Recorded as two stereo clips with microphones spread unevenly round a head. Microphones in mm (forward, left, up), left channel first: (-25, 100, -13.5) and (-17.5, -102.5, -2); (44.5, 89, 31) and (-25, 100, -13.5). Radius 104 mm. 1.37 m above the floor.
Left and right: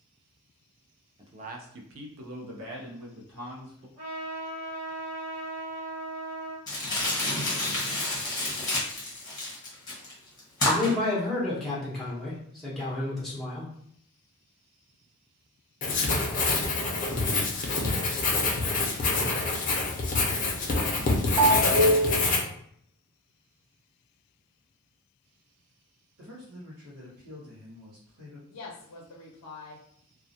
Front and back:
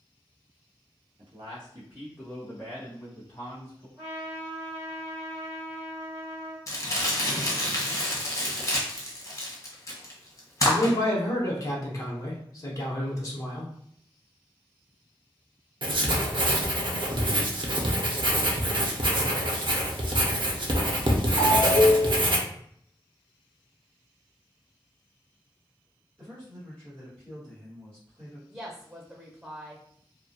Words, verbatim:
At last you peep below the bed, and with the tongs I believe I have heard of Captain Conway, said Calhoun with a smile. The first literature that appealed to him was Plato. Yes, was the reply.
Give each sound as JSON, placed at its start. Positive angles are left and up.
{"t": 1.2, "sound": "a man speaking", "azimuth_deg": -155, "distance_m": 0.6}
{"t": 4.0, "sound": "a trumpet", "azimuth_deg": -105, "distance_m": 1.0}
{"t": 6.7, "sound": "crumpling", "azimuth_deg": 20, "distance_m": 1.1}
{"t": 10.6, "sound": "a man speaking", "azimuth_deg": 0, "distance_m": 0.8}
{"t": 15.8, "sound": "writing", "azimuth_deg": 140, "distance_m": 0.6}
{"t": 21.4, "sound": "a ringtone", "azimuth_deg": -55, "distance_m": 1.5}
{"t": 26.2, "sound": "a man speaking", "azimuth_deg": -85, "distance_m": 1.1}
{"t": 28.5, "sound": "a woman speaking", "azimuth_deg": 100, "distance_m": 0.6}